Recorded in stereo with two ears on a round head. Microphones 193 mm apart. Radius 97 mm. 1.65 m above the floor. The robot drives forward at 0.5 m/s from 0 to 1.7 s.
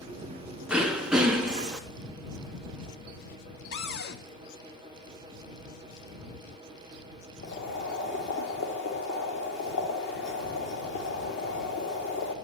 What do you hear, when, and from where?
0.7 s throat clearing: 5° right (ahead or behind), 1.2 m
3.7 s a cupboard door: 55° left (ahead or behind), 1.5 m
7.4 s boiling: 50° left (ahead or behind), 2.5 m